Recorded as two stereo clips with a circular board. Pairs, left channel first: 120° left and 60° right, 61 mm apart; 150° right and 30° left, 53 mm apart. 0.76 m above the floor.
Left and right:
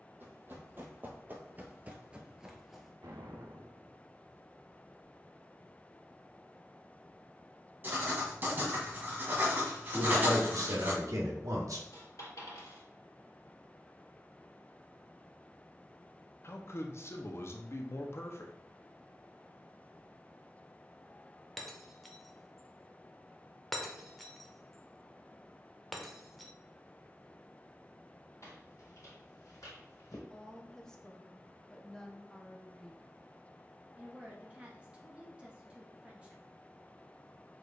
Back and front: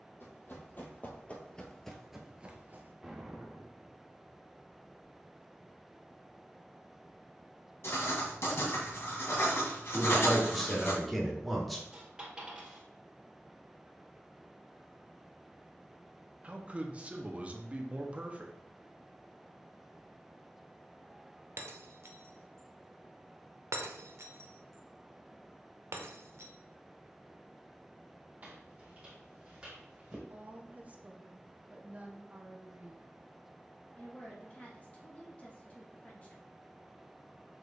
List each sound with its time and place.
0.2 s running footsteps: 110° right, 1.5 m; by 2.9 s 30° left, 0.9 m
3.0 s an explosion: 50° right, 0.8 m
7.8 s writing: 120° right, 1.4 m
9.9 s a man speaking: 60° right, 1.2 m
11.9 s a dropped coin: 105° left, 2 m
16.4 s a man speaking: 90° left, 0.7 m
21.6 s breaking glass: 30° left, 0.6 m
28.4 s footsteps: 90° left, 1.6 m; by 30.2 s 105° left, 2.5 m
30.3 s a woman speaking: 45° left, 0.5 m
34.0 s a woman speaking: 110° right, 1.0 m